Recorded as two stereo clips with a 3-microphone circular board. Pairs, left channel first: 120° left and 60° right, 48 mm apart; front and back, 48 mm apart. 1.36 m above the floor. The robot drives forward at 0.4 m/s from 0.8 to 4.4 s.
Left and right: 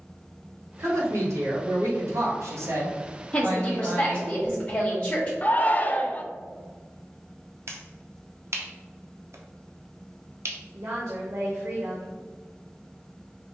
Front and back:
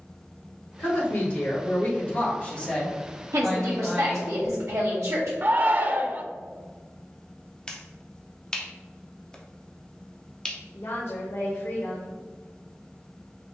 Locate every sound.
0.8 s a woman speaking: 45° right, 1.7 m; by 4.3 s 100° right, 1.2 m
3.3 s a woman speaking: 175° right, 1.5 m
5.4 s a shout: 150° left, 0.5 m
7.7 s a finger snap: 80° right, 0.7 m
10.7 s a woman speaking: 35° right, 1.0 m